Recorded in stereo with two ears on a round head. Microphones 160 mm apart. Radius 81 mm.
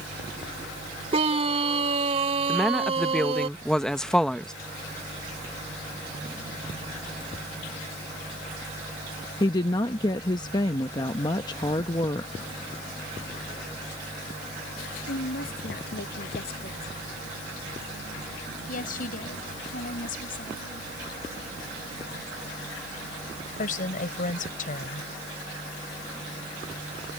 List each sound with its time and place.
1.1 s a scream: 35° right (ahead or behind)
2.5 s a woman speaking: 5° left (ahead or behind)
9.4 s a woman speaking: 25° left (ahead or behind)
15.1 s a woman speaking: 60° left (ahead or behind)
18.7 s a woman speaking: 55° left (ahead or behind)
23.6 s a woman speaking: 50° left (ahead or behind)